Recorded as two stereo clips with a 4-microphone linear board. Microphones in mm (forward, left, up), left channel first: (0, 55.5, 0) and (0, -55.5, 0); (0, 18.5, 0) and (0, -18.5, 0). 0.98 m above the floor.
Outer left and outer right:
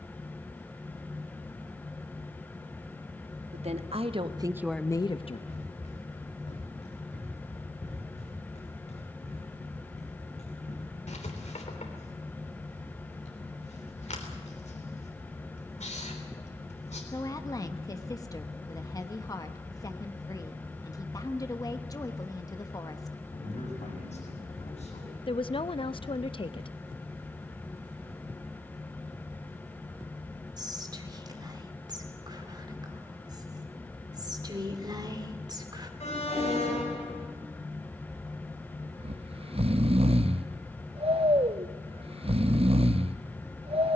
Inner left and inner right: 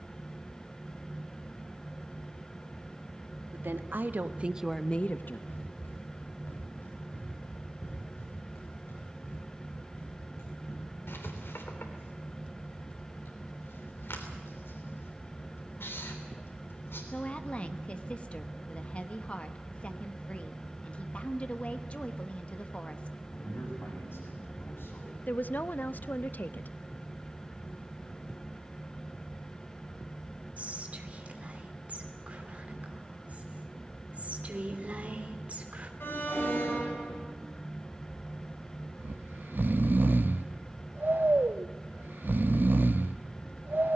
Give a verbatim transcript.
Then I don't think you are made of dirt. So at length his sister, with a heavy heart, set him free, and he bounded away joyfully into the forest. There was no one else to undertake it. Streetlight crackles, streetlight crackles.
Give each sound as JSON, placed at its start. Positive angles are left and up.
{"t": 3.5, "sound": "a woman speaking", "side_deg": -70, "distance_m": 1.6}
{"t": 5.5, "sound": "running footsteps", "side_deg": 65, "distance_m": 6.0}
{"t": 11.1, "sound": "writing", "side_deg": 85, "distance_m": 3.5}
{"t": 17.1, "sound": "a woman speaking", "side_deg": 30, "distance_m": 1.1}
{"t": 23.3, "sound": "a man speaking", "side_deg": 80, "distance_m": 7.5}
{"t": 25.3, "sound": "a woman speaking", "side_deg": 50, "distance_m": 0.7}
{"t": 30.6, "sound": "whispering", "side_deg": -35, "distance_m": 2.5}
{"t": 36.0, "sound": "an alarm", "side_deg": 75, "distance_m": 6.0}
{"t": 39.0, "sound": "snoring", "side_deg": -60, "distance_m": 0.6}